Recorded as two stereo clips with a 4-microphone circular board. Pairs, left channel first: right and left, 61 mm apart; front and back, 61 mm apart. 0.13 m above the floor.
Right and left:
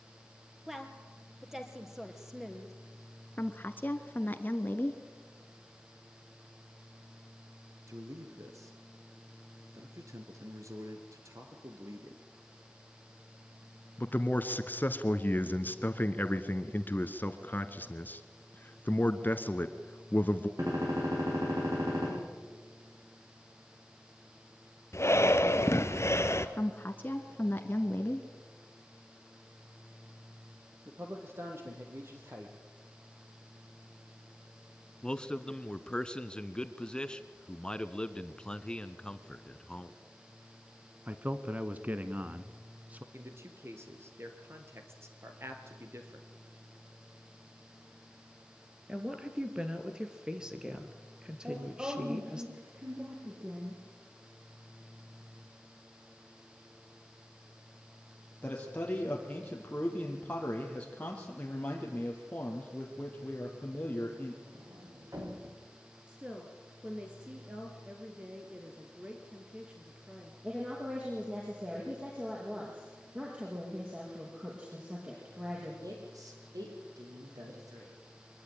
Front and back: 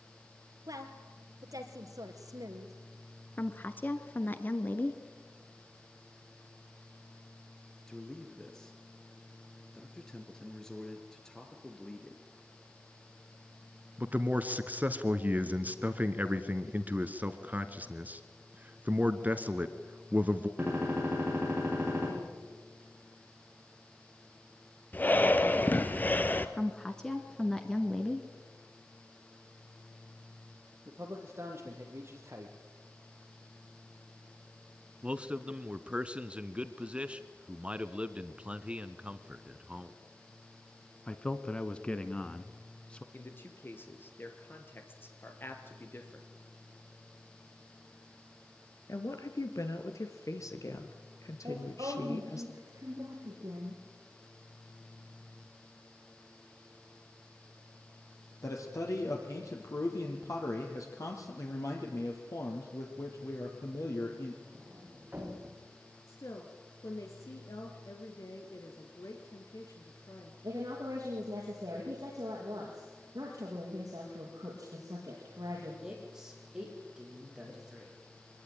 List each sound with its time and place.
0.7 s a woman speaking: 175° left, 3 m
3.4 s a woman speaking: 45° right, 1.5 m
7.9 s a man speaking: 80° left, 3 m
14.0 s a man speaking: 130° right, 1.4 m
20.6 s a gunshot: 115° left, 10 m
24.9 s breathing: 55° right, 1.3 m
26.6 s a woman speaking: 70° right, 1.5 m
30.9 s a man speaking: 135° left, 4.5 m
35.0 s a man speaking: 135° right, 1.1 m
41.1 s a man speaking: 55° left, 1.1 m
43.1 s a man speaking: 50° left, 3 m
48.9 s a woman speaking: 15° left, 2.5 m
51.4 s a woman speaking: 150° left, 7 m
58.4 s a man speaking: 25° right, 4 m
64.5 s a sliding door: 110° left, 6 m
66.1 s a woman speaking: 20° left, 3 m
70.4 s a woman speaking: 160° left, 6 m
75.8 s a woman speaking: 100° left, 7 m